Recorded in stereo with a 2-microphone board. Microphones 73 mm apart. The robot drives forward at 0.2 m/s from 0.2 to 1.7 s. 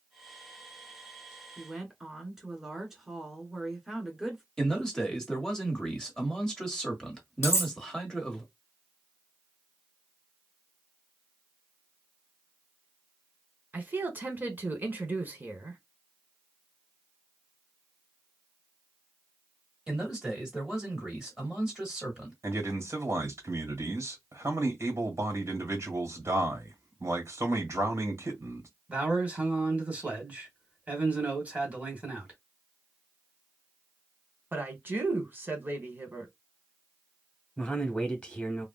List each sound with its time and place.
1.6 s a woman speaking: 5° right (ahead or behind), 1.2 m
4.6 s a man speaking: 10° left (ahead or behind), 1.2 m
7.4 s cutlery clinking: 45° left (ahead or behind), 0.8 m
13.7 s a man speaking: 25° right (ahead or behind), 0.9 m
19.9 s a man speaking: 10° right (ahead or behind), 1.8 m
22.4 s a man speaking: 40° right (ahead or behind), 1.6 m
28.9 s a man speaking: 20° right (ahead or behind), 1.2 m
34.5 s a woman speaking: 30° right (ahead or behind), 1.0 m
37.6 s a man speaking: 15° left (ahead or behind), 0.9 m